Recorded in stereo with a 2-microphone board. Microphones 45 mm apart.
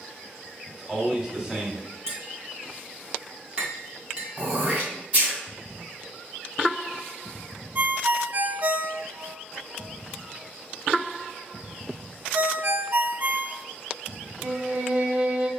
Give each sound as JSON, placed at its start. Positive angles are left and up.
{"t": 0.7, "sound": "a man speaking", "side_deg": -15, "distance_m": 1.1}
{"t": 2.1, "sound": "tapping", "side_deg": -20, "distance_m": 1.8}
{"t": 4.4, "sound": "throat clearing", "side_deg": -30, "distance_m": 2.0}
{"t": 7.8, "sound": "a ringtone", "side_deg": -35, "distance_m": 0.6}
{"t": 14.4, "sound": "a violin", "side_deg": -30, "distance_m": 0.9}